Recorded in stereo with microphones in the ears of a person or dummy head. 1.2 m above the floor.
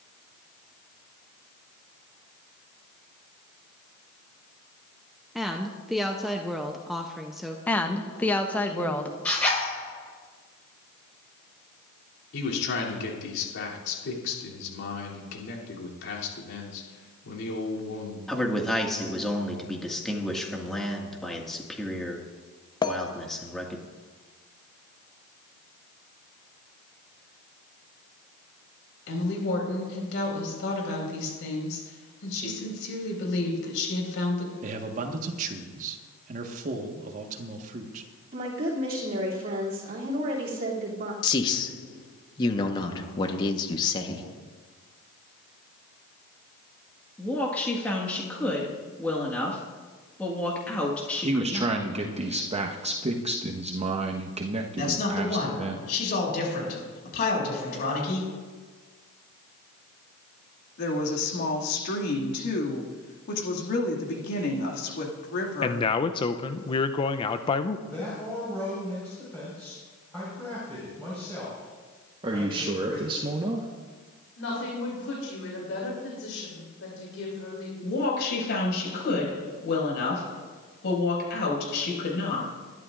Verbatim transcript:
And the outside world offering so and the outside world. He was trying to get these facts fixed in his mind and connected with past events when the old woman... Covered with ice, it was only to be distinguished from land by its superior wildness and rugged. Emily Wharton had doubtless thought about these things, and she sincerely believed that she had found the... They have abundance of trees and are full of autumnal fruit. My good missionary friends, I had already said goodbye. Cease. You know not what it is you say. Walk she found she could, well enough, but walk out she He was trying not. to get these facts fixed in his mind and connected That's with past events. That's not the one. She's all different. A pile different, Ronicky. There was a small stream, too, which was really the beginning of Swift River. And now it's open. We're going out by route. That long road next to the fence, I crafted it myself. Are you sure of this, Mona? Nothing would put you in a better position than to give her the... Walk she found she could, well enough, but walk out she could not.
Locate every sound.
5.3 s a woman speaking: centre (ahead or behind), 0.7 m
7.7 s a woman speaking: 10° left (ahead or behind), 1.0 m
9.2 s a zipper: 10° left (ahead or behind), 5 m
12.3 s a man speaking: 75° left (ahead or behind), 3 m
18.3 s a man speaking: centre (ahead or behind), 2 m
22.8 s a clink: 25° left (ahead or behind), 1.0 m
29.1 s a woman speaking: 70° left (ahead or behind), 5 m
34.6 s a man speaking: 50° right (ahead or behind), 1.6 m
38.3 s a woman speaking: 45° right (ahead or behind), 3 m
41.2 s a man speaking: 25° left (ahead or behind), 1.2 m
47.2 s a woman speaking: 10° left (ahead or behind), 1.7 m
51.2 s a man speaking: 35° right (ahead or behind), 1.2 m
54.8 s a man speaking: 50° left (ahead or behind), 6.5 m
60.8 s a woman speaking: 60° left (ahead or behind), 2.5 m
65.6 s a man speaking: 30° left (ahead or behind), 0.6 m
67.9 s a man speaking: 10° left (ahead or behind), 5 m
72.2 s a man speaking: 30° right (ahead or behind), 1.2 m
74.4 s a woman speaking: 75° left (ahead or behind), 3 m
77.8 s a woman speaking: 65° left (ahead or behind), 6 m